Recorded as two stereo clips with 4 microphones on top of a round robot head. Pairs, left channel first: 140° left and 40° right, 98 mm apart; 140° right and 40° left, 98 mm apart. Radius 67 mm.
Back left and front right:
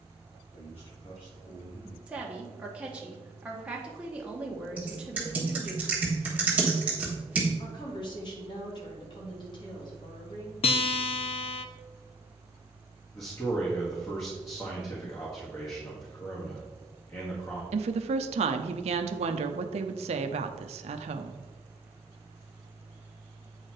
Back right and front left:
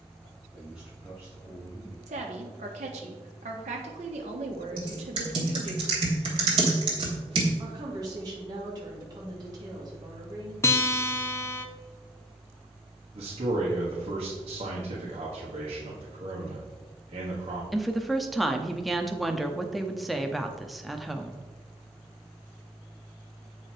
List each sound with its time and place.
0.5 s a man speaking: 125° left, 3 m; by 2.0 s 105° left, 4.5 m
2.1 s a woman speaking: 35° left, 1.3 m
4.8 s typing on a keyboard: 30° left, 1.4 m
7.6 s a woman speaking: 95° left, 2 m
10.6 s a guitar: 160° left, 0.6 m
13.1 s a man speaking: 75° left, 1.6 m
17.7 s a woman speaking: 45° right, 0.7 m